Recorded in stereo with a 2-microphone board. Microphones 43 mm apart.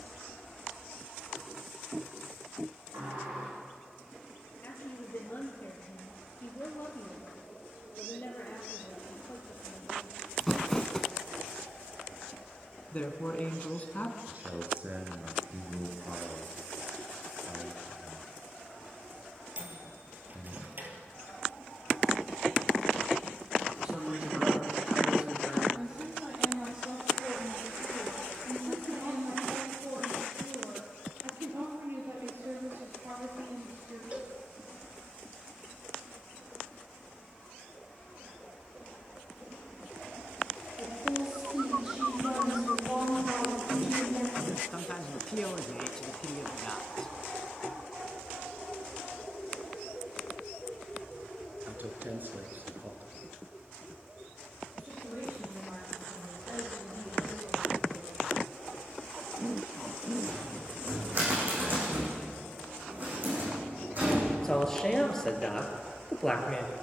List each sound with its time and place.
2.9 s a sliding door: 80° right, 8.5 m
4.6 s a woman speaking: 50° left (ahead or behind), 3 m
10.4 s crumpling: 15° left (ahead or behind), 0.7 m
12.9 s a man speaking: 35° left (ahead or behind), 1.9 m
14.3 s a man speaking: 40° right (ahead or behind), 2.5 m
19.6 s a microwave: 45° right (ahead or behind), 3 m
23.8 s a man speaking: 25° right (ahead or behind), 6.5 m
25.8 s a woman speaking: 20° right (ahead or behind), 7 m
28.4 s a woman speaking: 60° right (ahead or behind), 3.5 m
34.1 s a cowbell: 30° right (ahead or behind), 2.5 m
40.8 s a woman speaking: 15° right (ahead or behind), 6.5 m
44.7 s a man speaking: 15° left (ahead or behind), 1.2 m
51.7 s a man speaking: 45° right (ahead or behind), 3 m
54.8 s a woman speaking: 45° right (ahead or behind), 7.5 m
60.3 s a cupboard door: 45° right (ahead or behind), 10 m
64.3 s a man speaking: 10° left (ahead or behind), 3.5 m